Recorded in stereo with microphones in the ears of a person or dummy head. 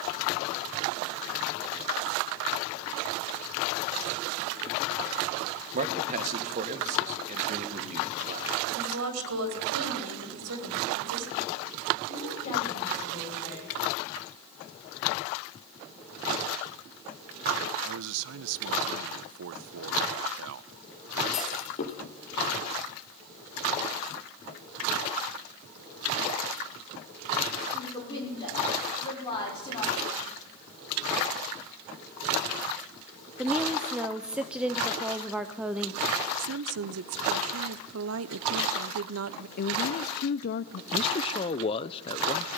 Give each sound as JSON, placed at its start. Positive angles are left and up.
{"t": 5.7, "sound": "a man speaking", "side_deg": -45, "distance_m": 2.0}
{"t": 8.7, "sound": "a woman speaking", "side_deg": -85, "distance_m": 4.0}
{"t": 12.1, "sound": "a woman speaking", "side_deg": 40, "distance_m": 8.0}
{"t": 17.8, "sound": "a man speaking", "side_deg": -70, "distance_m": 0.7}
{"t": 21.3, "sound": "a clunk", "side_deg": 45, "distance_m": 1.9}
{"t": 27.7, "sound": "a woman speaking", "side_deg": 30, "distance_m": 5.5}
{"t": 33.4, "sound": "a woman speaking", "side_deg": -10, "distance_m": 0.7}
{"t": 36.4, "sound": "a woman speaking", "side_deg": -80, "distance_m": 0.8}
{"t": 39.6, "sound": "a woman speaking", "side_deg": 55, "distance_m": 0.6}
{"t": 40.9, "sound": "a man speaking", "side_deg": 25, "distance_m": 0.7}